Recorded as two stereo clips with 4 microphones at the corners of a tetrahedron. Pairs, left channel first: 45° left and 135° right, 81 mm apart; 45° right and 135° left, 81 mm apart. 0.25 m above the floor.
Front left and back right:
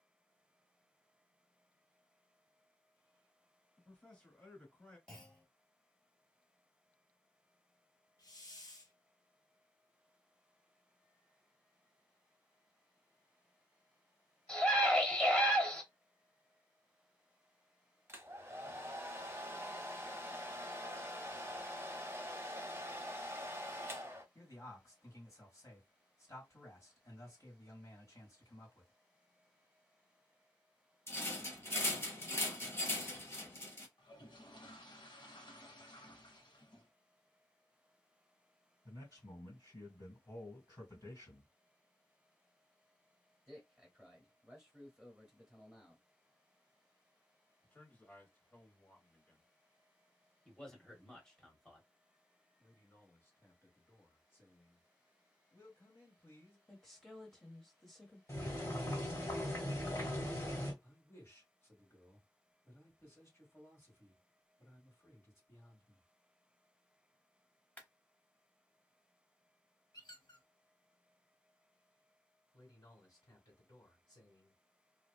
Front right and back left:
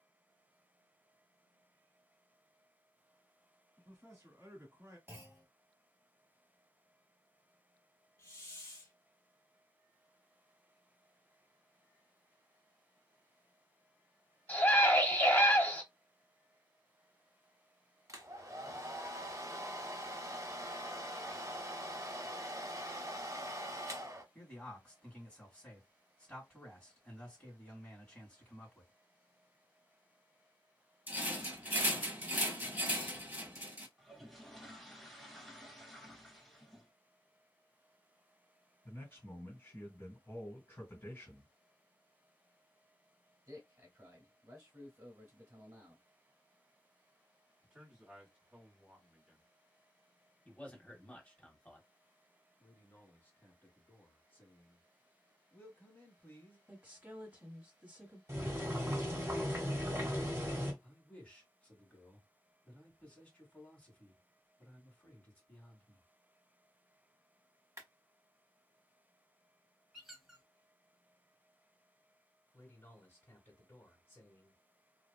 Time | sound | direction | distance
3.8 | a man speaking | 115° left | 1.7 m
5.1 | a clunk | 115° left | 1.1 m
8.2 | a hiss | 10° left | 1.0 m
14.5 | a scream | 20° right | 1.1 m
18.1 | a hair dryer | 170° left | 0.6 m
24.4 | a man speaking | 25° left | 2 m
31.1 | a rattle | 80° left | 0.9 m
34.0 | a toilet flushing | 45° left | 1.0 m
38.9 | a man speaking | 5° left | 2 m
43.5 | a man speaking | 145° left | 1.5 m
47.6 | a man speaking | 70° left | 1.3 m
50.5 | a man speaking | 25° right | 1.2 m
52.6 | a man speaking | straight ahead | 1.5 m
56.7 | a woman speaking | 120° left | 0.9 m
58.3 | boiling | 90° left | 1.8 m
60.8 | a man speaking | 15° left | 1.8 m
67.8 | a clap | 110° left | 0.9 m
69.9 | a squeak | 50° left | 1.4 m
72.5 | a man speaking | 5° left | 1.7 m